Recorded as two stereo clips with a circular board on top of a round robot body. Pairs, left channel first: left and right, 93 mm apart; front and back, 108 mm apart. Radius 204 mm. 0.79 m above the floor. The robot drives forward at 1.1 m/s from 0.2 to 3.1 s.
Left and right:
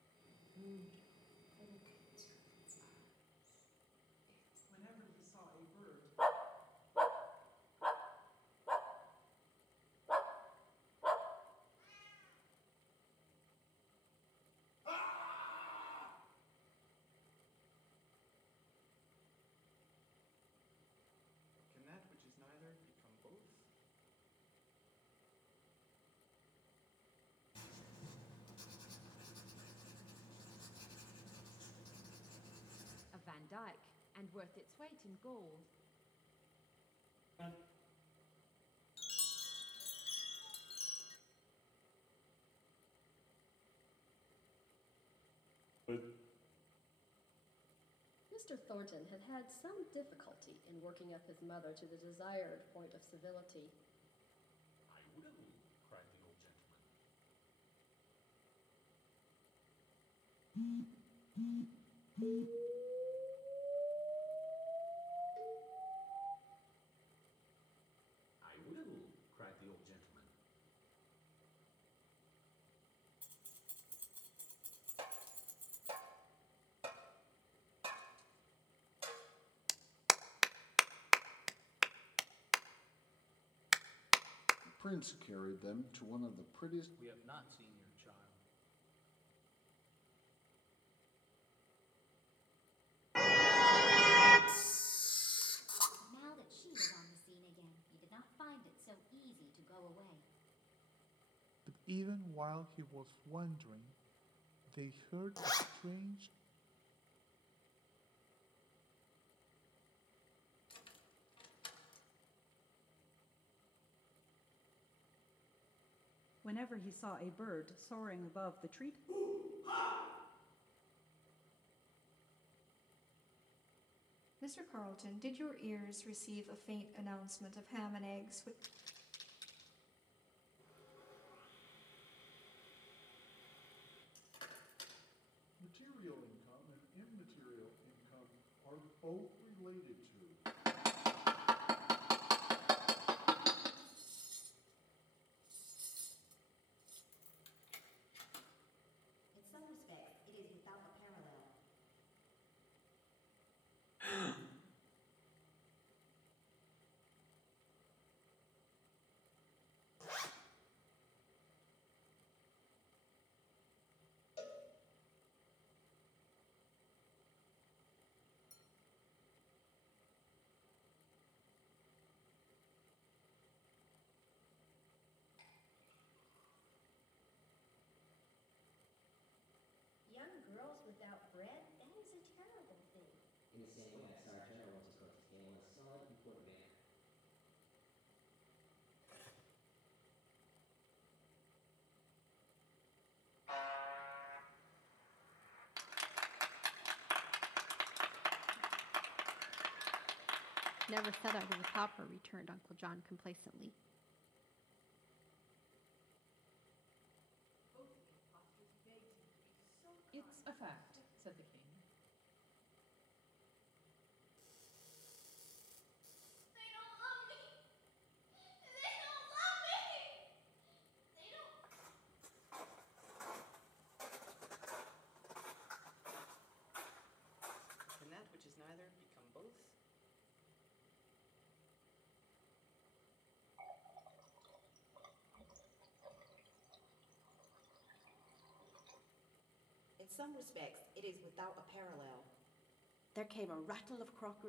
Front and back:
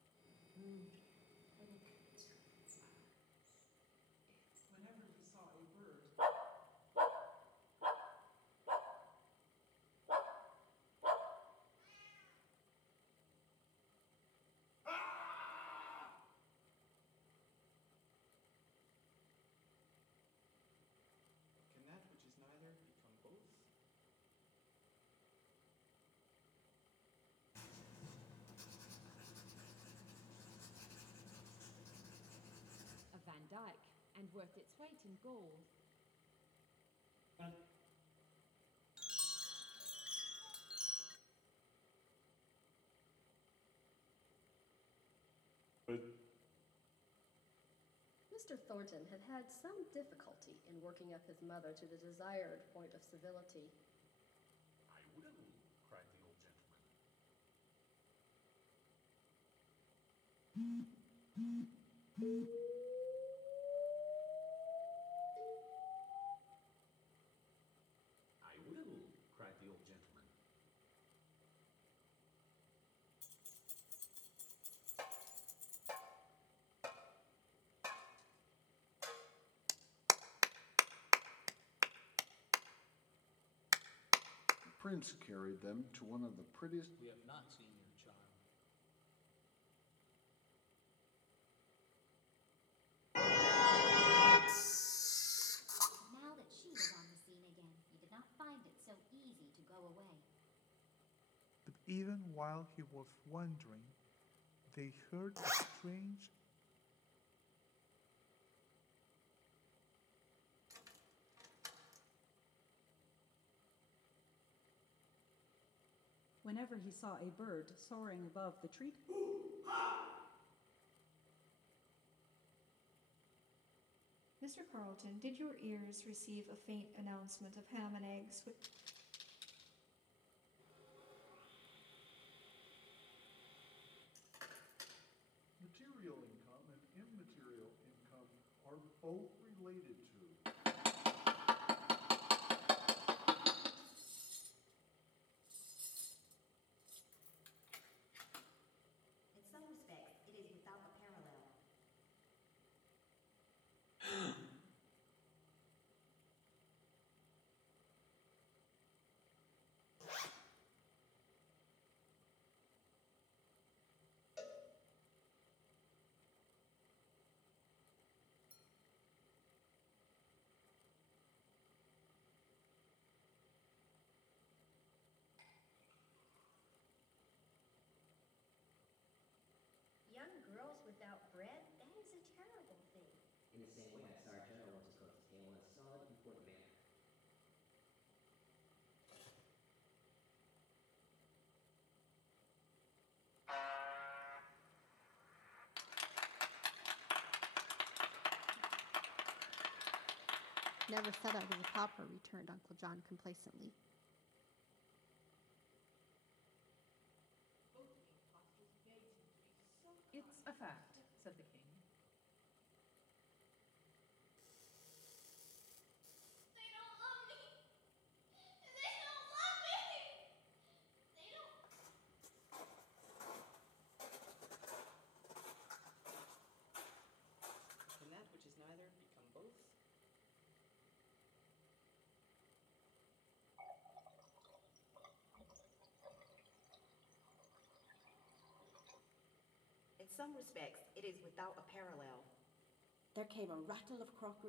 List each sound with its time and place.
0.5 s a woman speaking: 120° right, 5.5 m; by 1.8 s 130° right, 6.5 m
1.9 s whispering: 135° left, 8 m; by 4.6 s 140° left, 9 m
4.7 s a woman speaking: 145° left, 7.5 m
6.2 s a dog barking: 170° left, 0.6 m
11.8 s a cat meowing: 150° left, 7 m
14.8 s a scream: 75° left, 4 m
21.6 s a man speaking: 160° right, 3 m
27.6 s writing: 65° left, 4.5 m
33.1 s a woman speaking: 170° left, 0.8 m
37.4 s a bicycle bell: 175° left, 3 m
39.0 s a chime: 100° left, 0.6 m
45.9 s hammering: 100° left, 2 m
48.3 s a woman speaking: 60° left, 1.5 m
54.9 s a man speaking: 125° left, 2.5 m
60.5 s a phone buzzing: 90° left, 1.3 m
62.2 s an explosion: 35° right, 1.1 m
65.4 s a cowbell: straight behind, 5.5 m
68.4 s a man speaking: 135° left, 3 m
73.2 s keys jangling: 20° right, 1.7 m
75.0 s tapping: 115° right, 1.9 m
79.7 s a clap: 175° right, 0.6 m
84.7 s a man speaking: 75° left, 1.1 m
87.0 s a man speaking: 20° right, 2.5 m
93.2 s a car horn: straight ahead, 2 m
94.5 s a camera shutter: 60° left, 1.0 m
96.0 s a woman speaking: 130° left, 1.7 m
101.7 s a man speaking: 65° right, 0.6 m
105.4 s a zipper: 125° left, 0.8 m
110.7 s keys jangling: 120° left, 1.1 m
116.4 s a woman speaking: 20° left, 0.9 m
119.1 s a shout: 125° left, 5 m
124.4 s a woman speaking: straight behind, 1.4 m
128.6 s a pop: 45° left, 5.5 m
130.6 s sawing: 150° left, 3.5 m
134.2 s crushing: 120° left, 6.5 m
135.6 s a man speaking: 105° left, 4 m
140.4 s hammering: 145° right, 1.0 m
143.8 s cutlery clinking: 135° right, 0.9 m
147.1 s keys jangling: 75° left, 1.4 m
149.3 s a woman speaking: 65° left, 6.5 m
154.0 s a gasp: 20° left, 1.7 m
160.0 s a zipper: 25° left, 0.8 m
164.4 s a cowbell: 90° left, 3.5 m
168.5 s a clink: 140° left, 1.4 m
175.4 s a clink: 125° left, 8.5 m
180.1 s a woman speaking: 85° left, 4 m
183.5 s a man speaking: 105° left, 8.5 m
189.0 s cutlery clinking: 25° left, 5 m
193.5 s a buzzer: 90° left, 2.5 m
195.8 s a clap: 40° right, 1.8 m
200.9 s a woman speaking: 155° right, 0.5 m
207.7 s a woman speaking: 150° left, 6.5 m
210.1 s a woman speaking: 70° right, 1.7 m
214.4 s crushing: 50° left, 0.6 m
216.6 s crying: 155° left, 9 m
221.6 s footsteps: 20° right, 3 m; by 228.1 s 25° left, 5 m
227.9 s a man speaking: 175° right, 2.0 m
233.6 s a running tap: 130° right, 0.9 m
240.0 s a woman speaking: 75° right, 2.0 m
243.2 s a woman speaking: 170° left, 1.1 m